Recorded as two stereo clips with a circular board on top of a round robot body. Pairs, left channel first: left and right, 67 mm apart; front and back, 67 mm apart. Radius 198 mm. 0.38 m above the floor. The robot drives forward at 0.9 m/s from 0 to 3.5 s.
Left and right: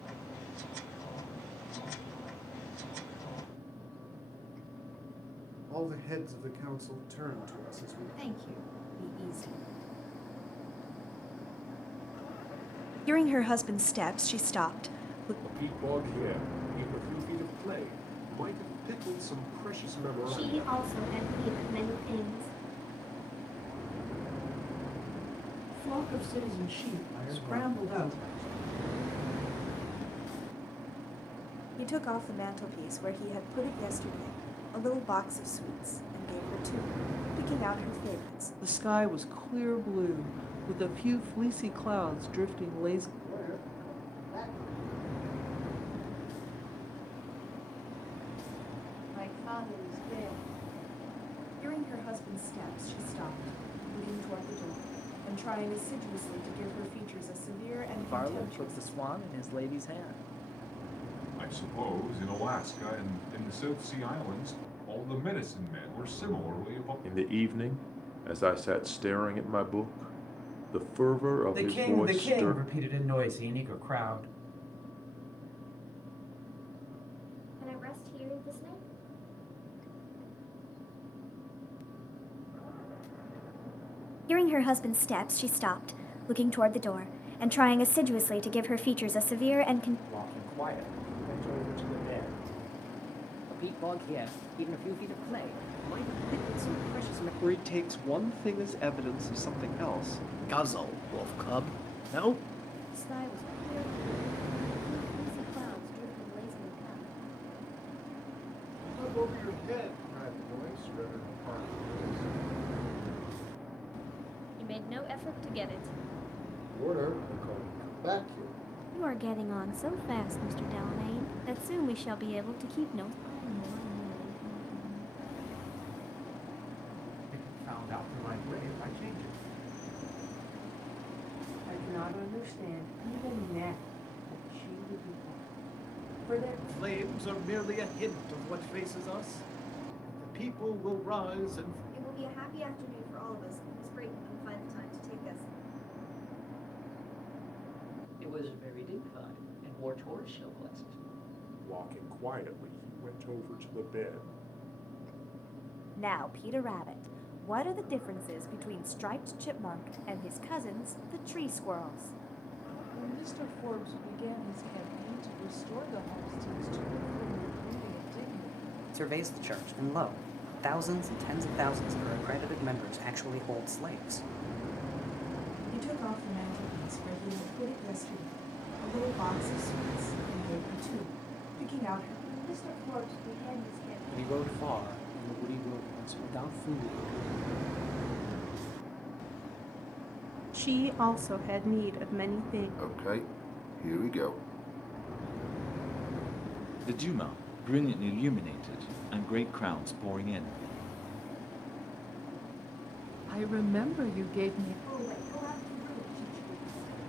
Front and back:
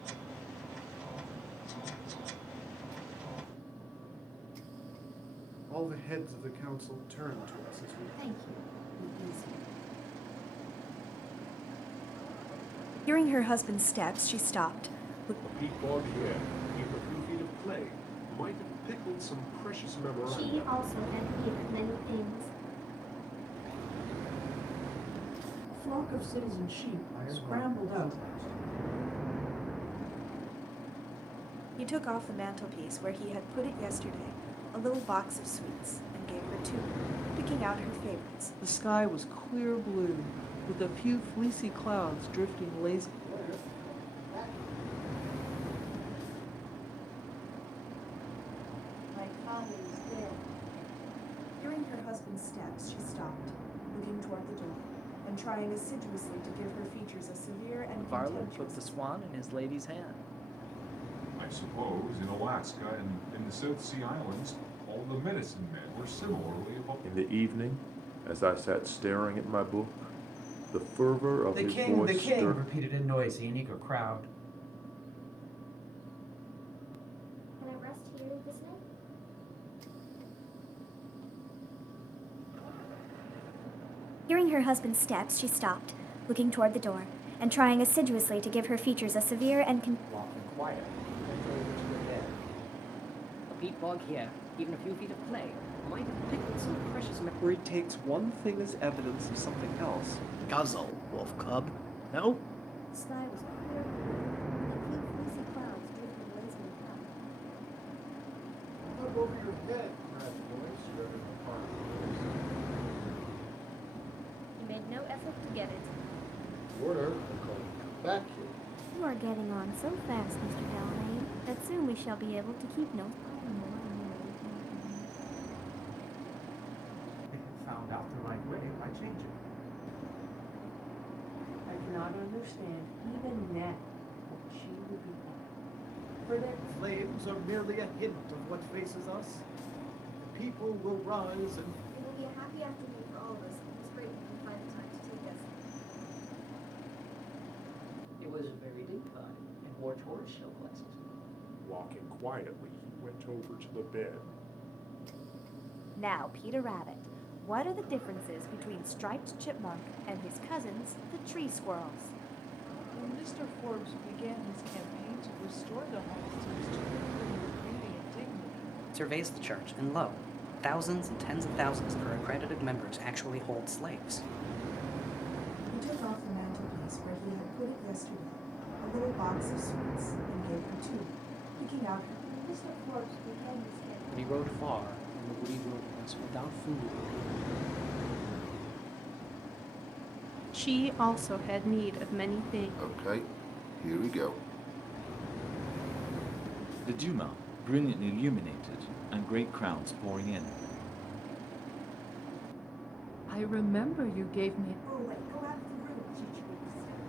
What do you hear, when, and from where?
5.7 s a man speaking: 115° right, 2 m
8.2 s a woman speaking: straight behind, 3 m
13.1 s a woman speaking: 25° left, 0.9 m
15.4 s a man speaking: 55° right, 1.9 m
20.3 s a woman speaking: 165° right, 5 m
25.7 s a woman speaking: 175° left, 5 m
27.1 s a man speaking: 165° right, 3 m
31.8 s a woman speaking: 100° left, 1.5 m
38.6 s a woman speaking: 45° right, 1.2 m
43.2 s a man speaking: 150° left, 4.5 m
49.1 s a man speaking: 170° left, 7 m
51.6 s a woman speaking: 30° left, 1.8 m
58.0 s a man speaking: 100° left, 1.1 m
61.4 s a man speaking: 155° left, 4.5 m
67.0 s a man speaking: 160° right, 1.0 m
71.5 s a woman speaking: 140° right, 3.5 m
77.6 s a woman speaking: 175° right, 6 m
84.3 s a woman speaking: 140° left, 1.0 m
90.1 s a man speaking: 140° left, 3.5 m
93.5 s a man speaking: 60° left, 1.0 m
97.4 s a man speaking: 150° left, 1.4 m
100.5 s a man speaking: 50° left, 0.9 m
102.9 s a woman speaking: 20° left, 1.2 m
108.8 s a man speaking: 170° right, 6.5 m
114.6 s a woman speaking: straight behind, 1.3 m
116.7 s a man speaking: 110° right, 2.5 m
118.9 s a woman speaking: 175° left, 0.8 m
123.2 s a woman speaking: 165° right, 5 m
127.3 s a man speaking: 155° right, 4.5 m
131.7 s a woman speaking: 145° right, 4 m
136.6 s a man speaking: 175° left, 2.5 m
141.9 s a woman speaking: 170° left, 6 m
148.2 s a man speaking: 165° left, 4.5 m
151.6 s a man speaking: 125° right, 1.8 m
156.0 s a woman speaking: 55° left, 1.2 m
162.9 s a woman speaking: 80° left, 2 m
168.9 s a man speaking: 80° right, 1.4 m
175.7 s a woman speaking: 175° left, 4 m
182.2 s a woman speaking: 175° right, 4.5 m
184.1 s a man speaking: 65° left, 1.6 m
190.5 s a woman speaking: 90° right, 0.9 m
192.8 s a man speaking: 90° left, 1.2 m
196.8 s a man speaking: 140° left, 1.3 m
203.3 s a woman speaking: 40° right, 1.1 m
204.8 s a woman speaking: 140° left, 4 m